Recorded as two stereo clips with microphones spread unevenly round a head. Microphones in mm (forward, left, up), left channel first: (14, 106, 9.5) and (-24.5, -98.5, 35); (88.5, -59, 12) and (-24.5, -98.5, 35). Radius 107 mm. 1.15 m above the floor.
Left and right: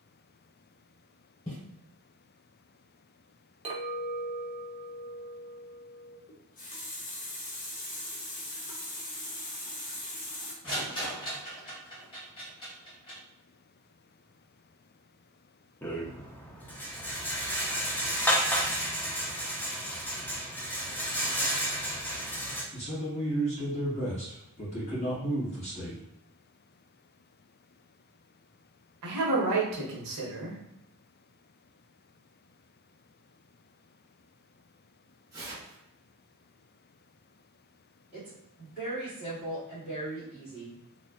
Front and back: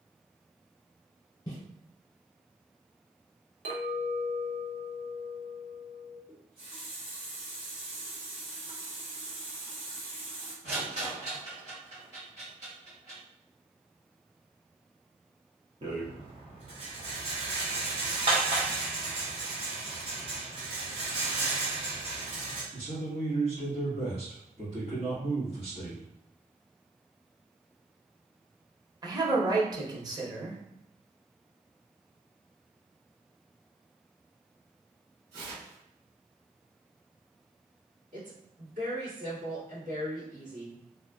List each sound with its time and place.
1.5 s footsteps: 35° left, 1.1 m
3.6 s a clink: 160° right, 0.6 m
6.3 s a running tap: 135° left, 0.6 m
10.6 s a rattle: 150° left, 1.5 m
15.8 s a rattle: 165° left, 0.5 m
22.7 s a man speaking: 140° left, 1.6 m
29.0 s a man speaking: 100° right, 1.0 m
35.3 s tearing paper: 175° right, 1.4 m
38.1 s a woman speaking: 175° left, 2.0 m